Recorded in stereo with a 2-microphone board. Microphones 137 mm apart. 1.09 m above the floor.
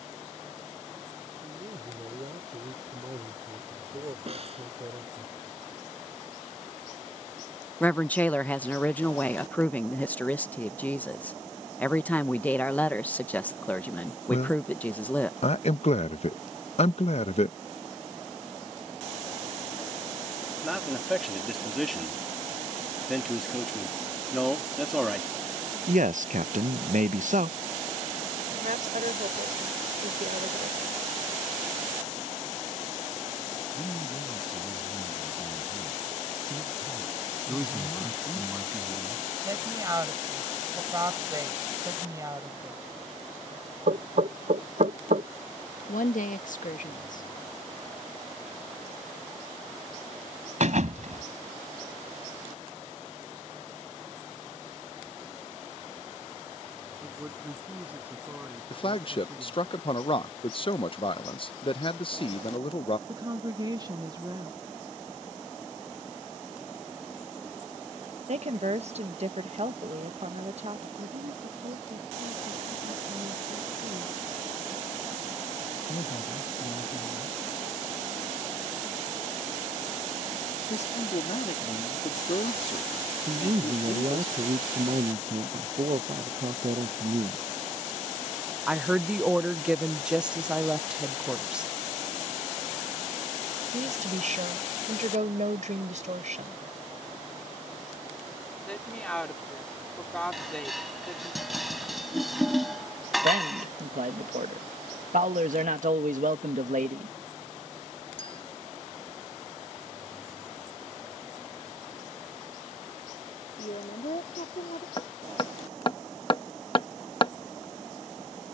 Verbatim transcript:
Imagina, eu acho isso mais interessante. Reverend Shaler has an original way of proving the historicity of Jesus. Every time we date our letters, suggests the clergyman, we well, prove that Jesus lived. I am glad of it. I'm glad of it. Not an affectionate disposition. Then to his coachman, no, that's all right. Yes, Captain, maybe so. Perhaps utter hopelessness is the only way. Get me out of here. For God's sake, get me out of here. One-day excursions. It would refuse its authority. The flagship struck upon a rock with so much violence that had the sea been a little rough. The congregation is wrapped. They conversed and differed healthily upon other topics. This emblematic name, the bird serpent. Usually, we ought to reach the mining camp by four or five o'clock that afternoon. I heard the order given just as I left headquarters. Please, to be sure, undergo no dream distortion. Let me out of here. For God's sake, let me... Friend, replied the porter, fowlers are not always welcomed of ladies. Do you remember us, Captain Webbing?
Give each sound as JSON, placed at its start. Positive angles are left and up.
{"t": 1.4, "sound": "a man speaking", "side_deg": -30}
{"t": 4.3, "sound": "a snare drum", "side_deg": -45}
{"t": 7.8, "sound": "a woman speaking", "side_deg": 10}
{"t": 14.3, "sound": "a man speaking", "side_deg": 50}
{"t": 20.6, "sound": "a man speaking", "side_deg": 0}
{"t": 25.9, "sound": "a man speaking", "side_deg": -70}
{"t": 28.5, "sound": "a woman speaking", "side_deg": -75}
{"t": 33.7, "sound": "a man speaking", "side_deg": 35}
{"t": 37.5, "sound": "a man speaking", "side_deg": -10}
{"t": 39.4, "sound": "a woman speaking", "side_deg": -25}
{"t": 43.9, "sound": "knocking", "side_deg": -75}
{"t": 45.9, "sound": "a woman speaking", "side_deg": 75}
{"t": 50.6, "sound": "a thud", "side_deg": -65}
{"t": 57.0, "sound": "a man speaking", "side_deg": -10}
{"t": 58.7, "sound": "a man speaking", "side_deg": 40}
{"t": 63.1, "sound": "a woman speaking", "side_deg": -30}
{"t": 68.3, "sound": "a woman speaking", "side_deg": -50}
{"t": 71.0, "sound": "a woman speaking", "side_deg": -70}
{"t": 75.9, "sound": "a man speaking", "side_deg": 50}
{"t": 80.7, "sound": "a man speaking", "side_deg": 50}
{"t": 83.3, "sound": "a man speaking", "side_deg": -45}
{"t": 88.7, "sound": "a woman speaking", "side_deg": -5}
{"t": 93.7, "sound": "a woman speaking", "side_deg": -60}
{"t": 98.7, "sound": "a woman speaking", "side_deg": 5}
{"t": 100.3, "sound": "dishes clattering", "side_deg": 0}
{"t": 103.2, "sound": "a man speaking", "side_deg": -70}
{"t": 108.2, "sound": "a clink", "side_deg": 40}
{"t": 113.6, "sound": "a woman speaking", "side_deg": 80}
{"t": 115.0, "sound": "hammering", "side_deg": 35}